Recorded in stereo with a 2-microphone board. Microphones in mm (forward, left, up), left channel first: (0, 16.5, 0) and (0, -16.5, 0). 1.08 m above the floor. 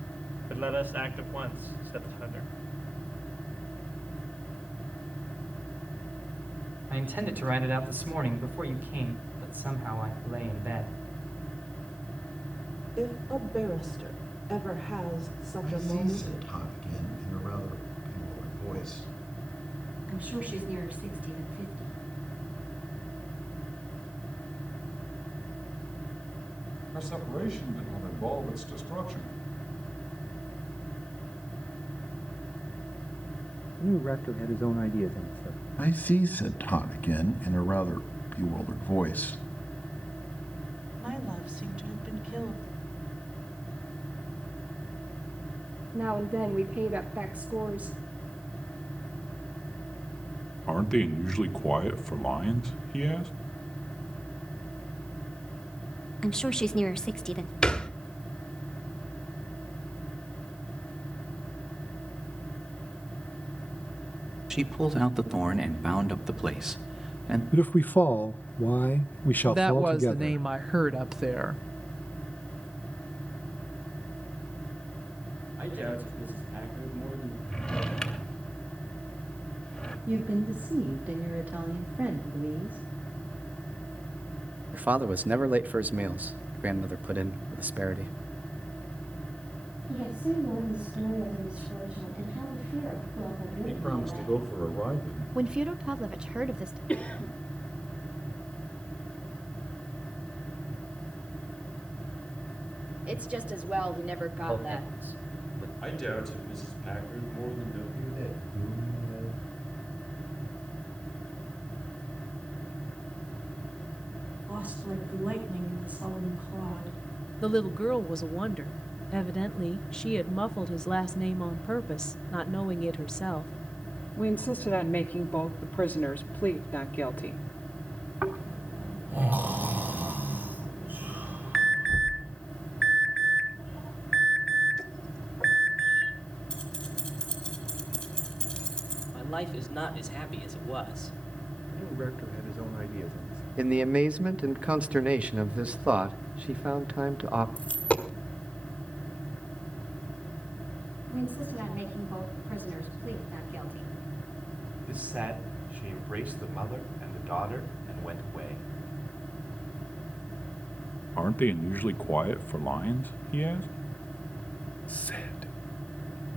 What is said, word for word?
But let us act at once, said the defender. I intended to write it out this morning before you came, but somehow I lay in bed. If a barrister ever has such I a moment... said Todd again in a rather lower voice. I'm sure she's nearer sixty than fifty. Our separation did not involve its destruction. The new rector had his own ideas on the subject. I see, said Todd again in a rather bewildered voice. My love seemed to have been killed. Now and then we paid up back scores. Aren't they unusually quiet for lions? He asked. I'm sure she's nearer sixty than... She pulled out the thorn and bound up the place. And but if we fall, why, we shall that fall together. That was the name I heard up there. I doubt if this is accurate more than... You've been deceived in your Italian friend, Louise. Your father was never late for his meals, grandmother put in with asperity. He had soon learned the story of the misfortune and how the fear of He promised to go for a ride with him. When Fyodor Pavlovich heard of this... It's just as well he never got oh, that. I doubt if Missus Packard more than W did. Lost like lightning in the sullen clod. The little girl was a wonder. Evidently, she had muffled his last name on purpose, not knowing it herself. We insisted on making both the prisoners plead not guilty. Life is not as happy as it was. The new rector had his own ideas on this. In the amazement and consternation of this thought, she found time to opt. We insisted on making both prisoners plead not guilty. This said, she embraced the mother and the daughter and went away. Aren't they unusually quiet for lions? He asked. Said.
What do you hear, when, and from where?
0.5 s a man speaking: 75° right (ahead or behind), 2.5 m
6.9 s a man speaking: 75° right (ahead or behind), 4.5 m
13.0 s a woman speaking: 5° right (ahead or behind), 3.5 m
15.6 s a man speaking: 10° left (ahead or behind), 9.5 m
20.1 s a woman speaking: 45° right (ahead or behind), 8 m
26.9 s a man speaking: 10° right (ahead or behind), 5.5 m
33.8 s a man speaking: 50° left (ahead or behind), 0.6 m
35.8 s a man speaking: 65° left (ahead or behind), 1.4 m
41.0 s a woman speaking: 40° right (ahead or behind), 5.5 m
45.9 s a woman speaking: 55° right (ahead or behind), 1.5 m
50.7 s a man speaking: 10° left (ahead or behind), 1.3 m
56.2 s a woman speaking: 20° left (ahead or behind), 1.2 m
57.6 s a thud: 25° left (ahead or behind), 1.5 m
64.5 s a man speaking: 15° right (ahead or behind), 1.5 m
67.5 s a man speaking: 70° left (ahead or behind), 0.6 m
69.5 s a woman speaking: 15° right (ahead or behind), 0.6 m
75.6 s a man speaking: 65° right (ahead or behind), 9 m
77.5 s a drawer: 15° left (ahead or behind), 3 m
80.1 s a woman speaking: 65° right (ahead or behind), 2 m
84.7 s a man speaking: 60° right (ahead or behind), 0.9 m
89.9 s a woman speaking: 30° right (ahead or behind), 7 m
93.7 s a man speaking: 5° left (ahead or behind), 3 m
95.3 s a woman speaking: 30° right (ahead or behind), 0.7 m
96.9 s a cough: 25° left (ahead or behind), 2 m
103.1 s a woman speaking: 40° right (ahead or behind), 3 m
104.5 s a man speaking: 75° right (ahead or behind), 2.5 m
105.8 s a man speaking: 5° left (ahead or behind), 8.5 m
107.9 s a man speaking: 65° right (ahead or behind), 6.5 m
114.5 s a woman speaking: 50° right (ahead or behind), 9 m
117.4 s a woman speaking: 20° left (ahead or behind), 0.7 m
124.2 s a woman speaking: 55° left (ahead or behind), 1.1 m
128.2 s snoring: 85° right, 2.5 m
131.5 s an alarm: 10° left (ahead or behind), 2.5 m
136.5 s keys jangling: 15° left (ahead or behind), 5.5 m
139.1 s a man speaking: 10° left (ahead or behind), 2.5 m
141.7 s a man speaking: 30° right (ahead or behind), 2 m
143.6 s a man speaking: 40° right (ahead or behind), 1.1 m
147.6 s a dropped coin: 45° left (ahead or behind), 1.7 m
151.1 s a woman speaking: 85° right, 8.5 m
154.9 s a man speaking: 50° right (ahead or behind), 4 m
161.2 s a man speaking: 80° left, 0.7 m
164.9 s whispering: 50° left (ahead or behind), 1.2 m